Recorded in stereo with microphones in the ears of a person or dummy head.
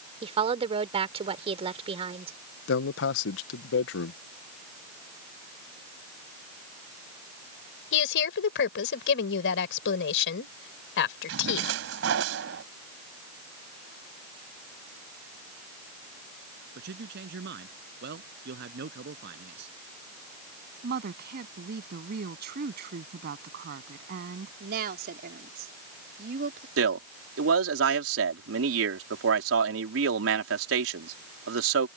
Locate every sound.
0.2 s a woman speaking: 25° right (ahead or behind)
2.7 s a man speaking: 85° left
7.9 s a woman speaking: 75° left (ahead or behind)
11.3 s a splash: 70° right (ahead or behind)
16.8 s a man speaking: 60° right (ahead or behind)
20.8 s a woman speaking: 55° right (ahead or behind)
24.6 s a woman speaking: 65° right (ahead or behind)
26.8 s a man speaking: 80° right